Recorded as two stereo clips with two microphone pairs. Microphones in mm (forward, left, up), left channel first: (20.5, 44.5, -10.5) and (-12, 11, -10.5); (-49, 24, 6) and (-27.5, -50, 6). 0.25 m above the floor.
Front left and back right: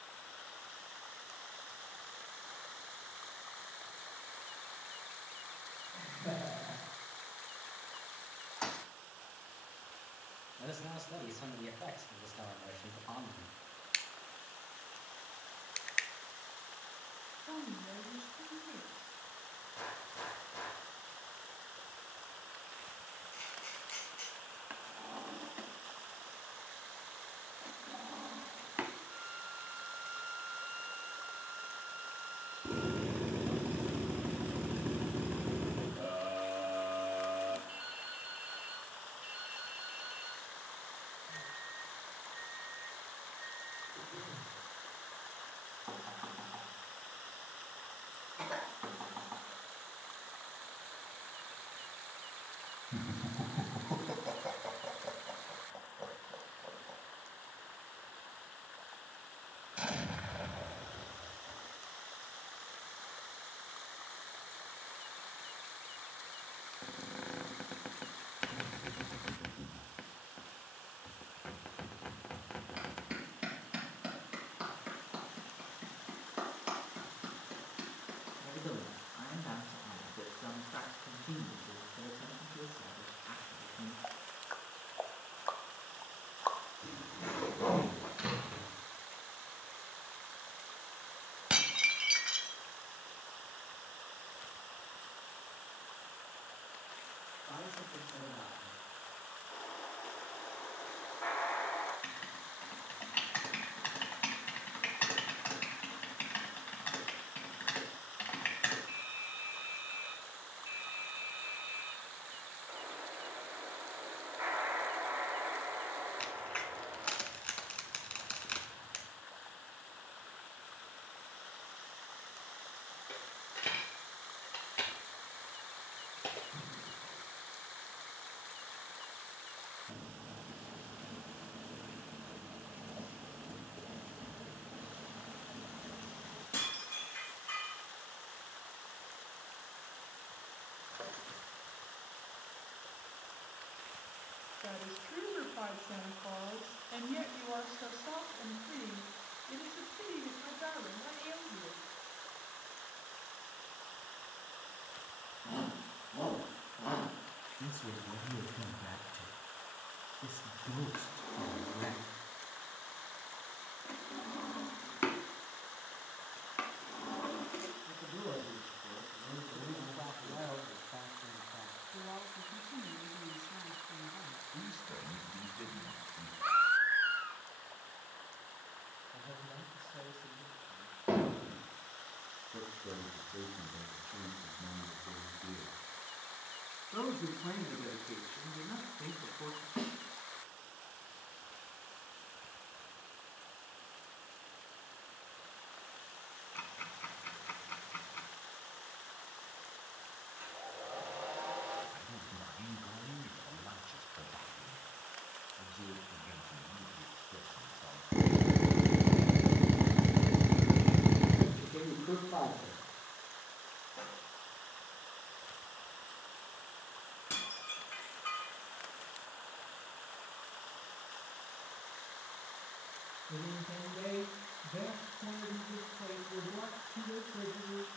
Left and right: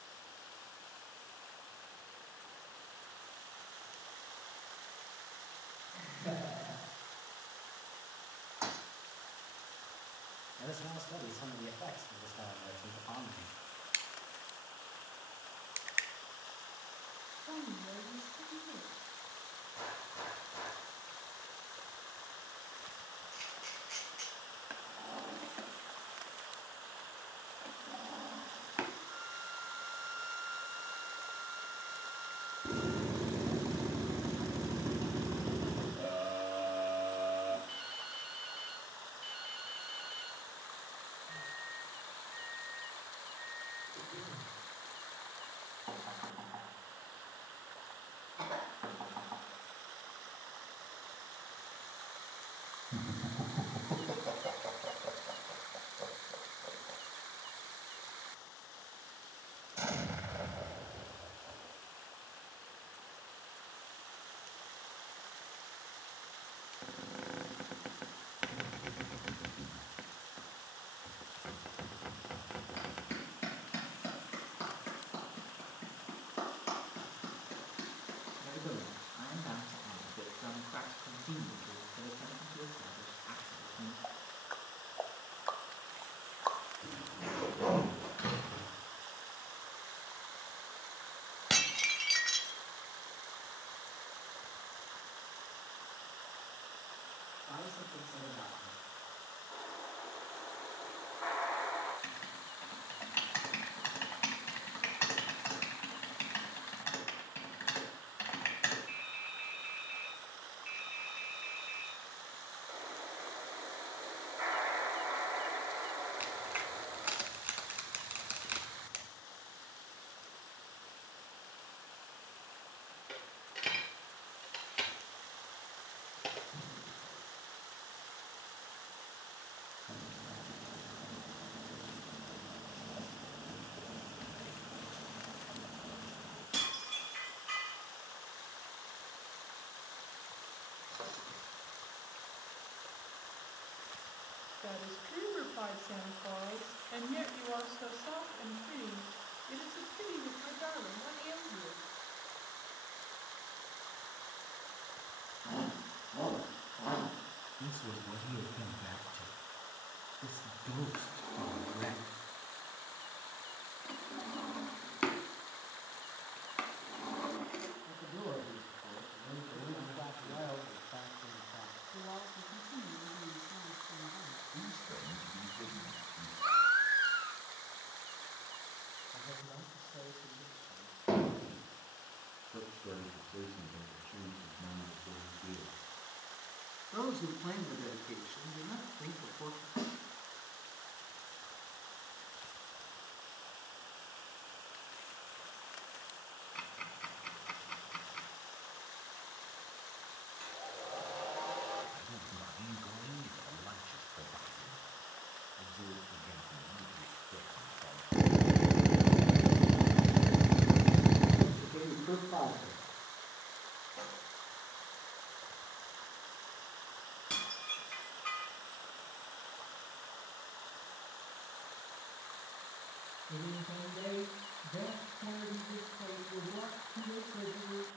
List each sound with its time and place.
5.9 s laughter: straight ahead, 5.5 m
8.6 s a thud: 25° right, 0.9 m
10.6 s a man speaking: 135° left, 2 m
13.9 s a crack: 20° right, 0.5 m
17.4 s a woman speaking: 80° right, 1.6 m
19.8 s a gunshot: 50° left, 6 m
23.3 s a camera shutter: 20° left, 3 m
24.7 s a drawer: 120° right, 0.8 m
29.1 s a violin: 110° right, 0.9 m
32.6 s a drill: 105° right, 2.5 m
36.0 s a scream: 135° right, 4 m
37.7 s dripping: 165° right, 1.4 m
41.3 s a microwave: 60° left, 2 m
44.0 s throat clearing: 115° right, 3 m
45.9 s knocking: 100° right, 1.1 m
48.4 s a cough: 60° right, 2 m
52.9 s laughter: 100° right, 1.4 m
59.8 s an explosion: 90° right, 0.5 m
66.7 s a squeak: 5° right, 0.5 m
72.8 s a clap: 165° left, 4.5 m
78.4 s a man speaking: 35° left, 2.5 m
84.0 s ticking: 40° left, 0.6 m
86.8 s a zipper: 25° left, 6.5 m
88.2 s a door slam: 165° left, 3 m
91.5 s dishes clattering: 170° right, 0.7 m
97.5 s a man speaking: 15° left, 5.5 m
99.5 s an explosion: 40° left, 6 m
102.0 s writing: 65° left, 1.7 m
108.9 s dripping: 150° right, 1.8 m
112.7 s an explosion: 130° right, 4.5 m
116.2 s a crack: 10° right, 1.0 m
123.1 s a dropped coin: 20° left, 2.5 m
126.5 s breathing: 90° left, 1.5 m
129.9 s boiling: 160° right, 1.9 m
136.5 s dishes clattering: 15° left, 4.5 m
140.9 s a drawer: 95° right, 0.6 m
144.6 s a woman speaking: 145° right, 1.0 m
150.4 s a woman speaking: 165° right, 1.6 m
155.4 s a shout: 55° left, 1.8 m
157.6 s a man speaking: 50° left, 1.2 m
160.9 s a drawer: 35° left, 1.3 m
167.9 s a man speaking: 110° right, 1.8 m
169.5 s a man speaking: 130° left, 1.4 m
171.9 s a woman speaking: 130° left, 1.4 m
174.5 s a man speaking: 170° left, 1.5 m
176.4 s a baby crying: 100° right, 1.2 m
179.1 s a man speaking: 90° left, 1.4 m
181.1 s hammering: 175° right, 6.5 m
182.5 s a man speaking: straight behind, 2.5 m
186.9 s a man speaking: 25° left, 1.9 m
189.8 s a snare drum: 100° left, 2.0 m
196.6 s ticking: 30° left, 0.9 m
200.4 s a hair dryer: 170° right, 6.5 m
201.9 s a man speaking: 85° right, 1.0 m
208.1 s a drill: 150° right, 0.7 m
211.6 s a man speaking: 55° left, 5 m
214.0 s keys jangling: 20° left, 5 m
217.3 s dishes clattering: 35° left, 1.7 m
223.3 s a man speaking: 90° left, 2.5 m